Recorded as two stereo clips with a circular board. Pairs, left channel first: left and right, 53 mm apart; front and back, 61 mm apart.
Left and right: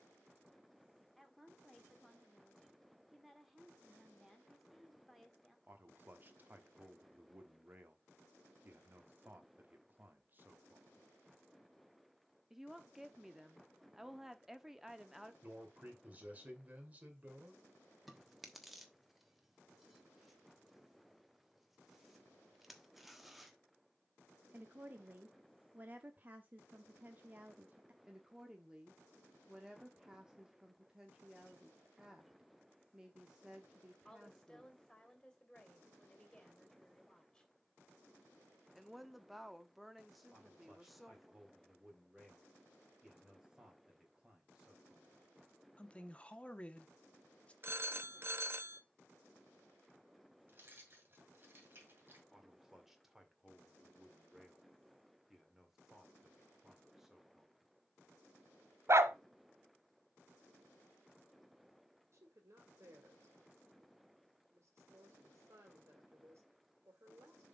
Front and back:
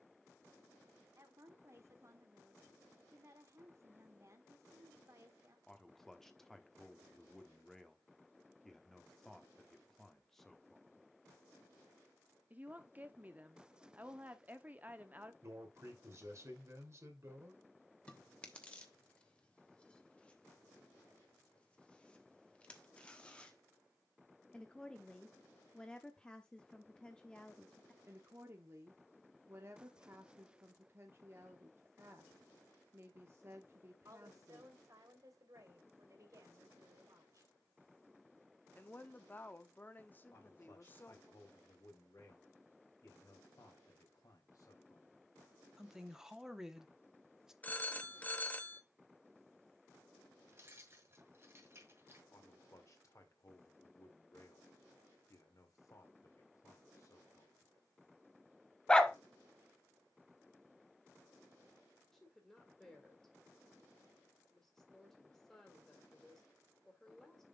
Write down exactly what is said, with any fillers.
At one place upon the road, he met a handsome young man who seemed by his down. Otto clutched tight hold of the wooden rail. He had no thought that he had climbed so far. If you won't give me them, I will have every item out of... Nor prepossessing then, said Bella. And accordingly, whatever passes from potentiality to... And accordingly, whatever passes from potentiality to act may be said to be passive. All was still and silent as the grave when they began their tour to watch. And when the bow of burning sympathy was so... Otto clutched tight hold of the wooden rail. He had no thought that he had climbed so far. Something horrid. Otto clutched tight hold of the wooden rail. He had no thought that he had climbed so far. She could not bear it. Missus Thornton was silent after this, for her last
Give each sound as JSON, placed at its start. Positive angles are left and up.
{"t": 1.2, "sound": "a woman speaking", "azimuth_deg": 180, "distance_m": 1.5}
{"t": 5.7, "sound": "a man speaking", "azimuth_deg": -80, "distance_m": 1.0}
{"t": 12.5, "sound": "a woman speaking", "azimuth_deg": -165, "distance_m": 0.8}
{"t": 15.4, "sound": "a man speaking", "azimuth_deg": -150, "distance_m": 2.5}
{"t": 18.1, "sound": "chewing", "azimuth_deg": -10, "distance_m": 1.1}
{"t": 24.5, "sound": "a woman speaking", "azimuth_deg": -65, "distance_m": 0.8}
{"t": 28.0, "sound": "a woman speaking", "azimuth_deg": -165, "distance_m": 0.9}
{"t": 34.0, "sound": "a woman speaking", "azimuth_deg": 165, "distance_m": 2.5}
{"t": 38.8, "sound": "a woman speaking", "azimuth_deg": -5, "distance_m": 0.8}
{"t": 40.3, "sound": "a man speaking", "azimuth_deg": -20, "distance_m": 2.5}
{"t": 45.8, "sound": "a man speaking", "azimuth_deg": 110, "distance_m": 0.9}
{"t": 47.6, "sound": "a phone ringing", "azimuth_deg": -60, "distance_m": 0.7}
{"t": 50.5, "sound": "keys jangling", "azimuth_deg": -135, "distance_m": 2.0}
{"t": 52.3, "sound": "a man speaking", "azimuth_deg": -10, "distance_m": 1.8}
{"t": 58.9, "sound": "a dog barking", "azimuth_deg": -75, "distance_m": 0.6}
{"t": 62.1, "sound": "a woman speaking", "azimuth_deg": -85, "distance_m": 2.0}